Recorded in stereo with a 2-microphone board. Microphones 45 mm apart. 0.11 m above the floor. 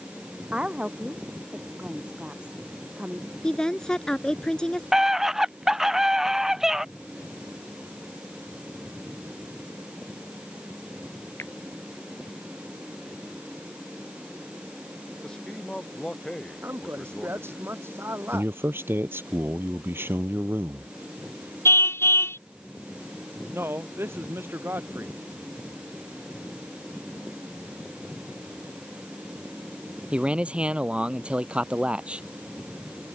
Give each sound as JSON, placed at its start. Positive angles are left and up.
{"t": 0.5, "sound": "a woman speaking", "side_deg": -25}
{"t": 3.4, "sound": "a woman speaking", "side_deg": 20}
{"t": 4.9, "sound": "a scream", "side_deg": -10}
{"t": 11.4, "sound": "a finger snap", "side_deg": 65}
{"t": 15.2, "sound": "a man speaking", "side_deg": 15}
{"t": 16.6, "sound": "a man speaking", "side_deg": -65}
{"t": 18.3, "sound": "a man speaking", "side_deg": -60}
{"t": 21.6, "sound": "a car horn", "side_deg": 70}
{"t": 23.5, "sound": "a man speaking", "side_deg": -65}
{"t": 30.1, "sound": "a man speaking", "side_deg": -25}